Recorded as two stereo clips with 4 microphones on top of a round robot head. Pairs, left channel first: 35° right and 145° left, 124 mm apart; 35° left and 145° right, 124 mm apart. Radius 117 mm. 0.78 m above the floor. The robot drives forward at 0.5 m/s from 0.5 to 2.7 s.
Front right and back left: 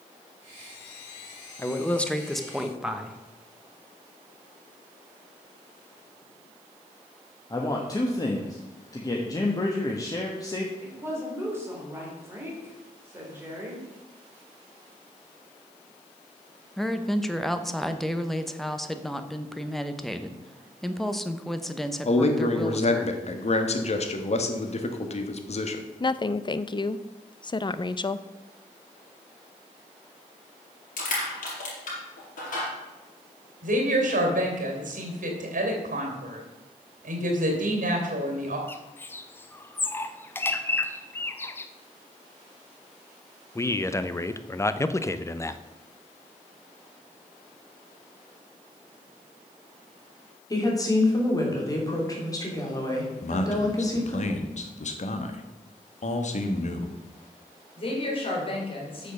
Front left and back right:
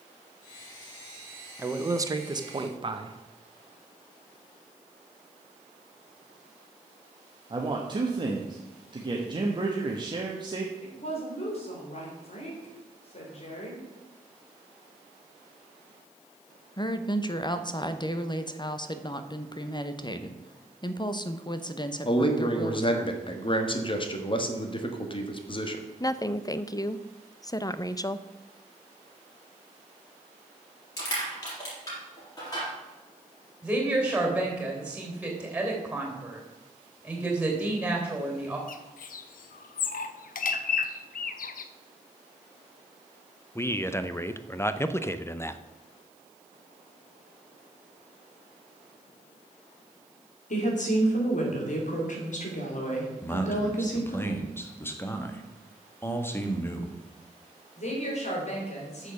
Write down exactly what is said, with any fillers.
I will illustrate this point by I want two things. To get Jim Bridger his share of safe. It was a loose, all right, Frank, said Jerry. Her adventure outside Déroulède's house had not been premeditated. Impulse and coincidence had... A lingering resentment at Graham's suggestion lessened the difficulty of his position. Nothing, thank you, said Aunt Rachel. Xavier Charbenka has seen fit to edit Kleinberg and gives a D natural in the office. We, at any rate, are not implicated in that. He had seen from the window the approach of Mister Galloway, mountains, the plains, the sky, all seemed new. Xavier Charbenka had seen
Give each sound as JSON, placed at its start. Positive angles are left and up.
{"t": 1.6, "sound": "a man speaking", "azimuth_deg": -85, "distance_m": 1.1}
{"t": 7.5, "sound": "a man speaking", "azimuth_deg": -95, "distance_m": 1.3}
{"t": 10.8, "sound": "a woman speaking", "azimuth_deg": 75, "distance_m": 3.5}
{"t": 16.8, "sound": "a woman speaking", "azimuth_deg": 50, "distance_m": 1.0}
{"t": 22.1, "sound": "a man speaking", "azimuth_deg": -10, "distance_m": 1.4}
{"t": 26.0, "sound": "a woman speaking", "azimuth_deg": -10, "distance_m": 0.6}
{"t": 31.0, "sound": "crushing", "azimuth_deg": -25, "distance_m": 4.5}
{"t": 33.6, "sound": "a woman speaking", "azimuth_deg": 135, "distance_m": 3.0}
{"t": 38.7, "sound": "a bird", "azimuth_deg": 35, "distance_m": 0.6}
{"t": 43.5, "sound": "a man speaking", "azimuth_deg": -5, "distance_m": 0.8}
{"t": 50.5, "sound": "a woman speaking", "azimuth_deg": 25, "distance_m": 3.0}
{"t": 53.2, "sound": "a man speaking", "azimuth_deg": -35, "distance_m": 1.5}
{"t": 57.8, "sound": "a woman speaking", "azimuth_deg": 5, "distance_m": 3.5}